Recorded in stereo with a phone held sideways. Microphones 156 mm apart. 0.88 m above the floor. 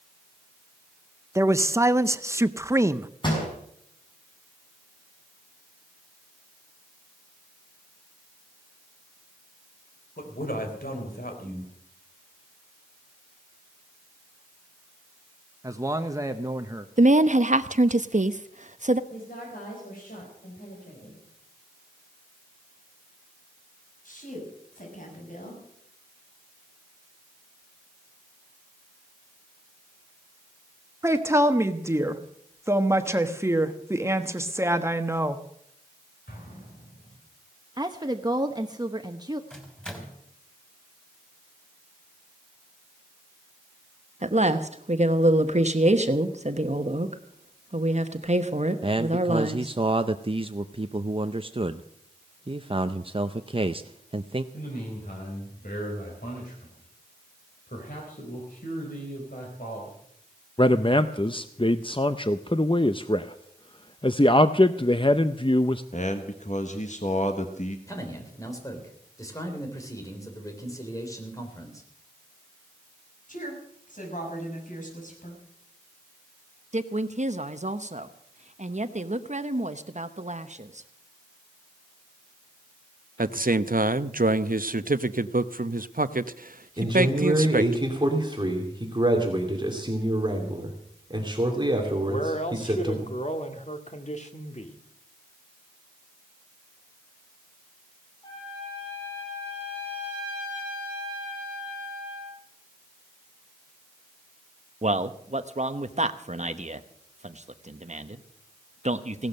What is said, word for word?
There was silence supreme. What would I have done without you? As long as I have known her. The man had half turned his face so that his dark eyes were sharp and penetrating. Shoot, said Captain Bill. Pray tell me, dear, though much I fear, the answer sad I know. As for the gold and silver and jewels... At last, we get a little appreciation, said the old oak, but we have to pay for it and with our lives. And because he saw that these were people who understood, he found himself a case, and think... In the meantime, bear thy punishment. Perhaps it will cure thee of thy folly. Rhadamanthus bade Sancho put away his wrath, as the object they had in view was... And because he saw that the... Kameniev now spoke, describing the proceedings of the reconciliation conference. Sure, said Robert in a fierce whisper. Dick winked his eyes also, and yet they looked rather moist about the lashes. At the same time, drawing his certificate book from his pocket, he in begged January the inspector... eighteen forty-three, he graduated as senior wrangler, and shortly afterwards Where else he said should to... a girl in her condition be? Well, what's wrong with that for an idea? Von Schlichten demanded. Don't you think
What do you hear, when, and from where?
1.4 s a man speaking: 20° right (ahead or behind), 0.6 m
3.2 s a door slam: 30° left (ahead or behind), 6 m
10.2 s a man speaking: 75° left (ahead or behind), 3 m
15.6 s a man speaking: 20° right (ahead or behind), 0.8 m
17.0 s a woman speaking: 55° right (ahead or behind), 0.7 m
19.1 s a woman speaking: 80° left, 5 m
24.1 s a woman speaking: 60° left (ahead or behind), 6 m
31.0 s a woman speaking: 20° right (ahead or behind), 1.0 m
36.3 s an explosion: 85° left, 8.5 m
37.8 s a woman speaking: 25° right (ahead or behind), 0.9 m
39.5 s a microwave: 5° left (ahead or behind), 3 m
44.2 s a woman speaking: 45° right (ahead or behind), 1.0 m
48.8 s a man speaking: 35° right (ahead or behind), 0.5 m
54.5 s a man speaking: 75° left (ahead or behind), 3.5 m
60.6 s a man speaking: 35° left (ahead or behind), 0.5 m
65.9 s a man speaking: 50° left (ahead or behind), 1.2 m
67.9 s a man speaking: 20° left (ahead or behind), 3.5 m
73.3 s a woman speaking: 60° left (ahead or behind), 6.5 m
76.7 s a woman speaking: 50° right (ahead or behind), 0.9 m
83.2 s a man speaking: 65° right (ahead or behind), 0.7 m
86.8 s a man speaking: 30° right (ahead or behind), 2.5 m
92.0 s a man speaking: 50° left (ahead or behind), 1.8 m
98.2 s a trumpet: 30° left (ahead or behind), 9.5 m
104.8 s a man speaking: 50° right (ahead or behind), 1.0 m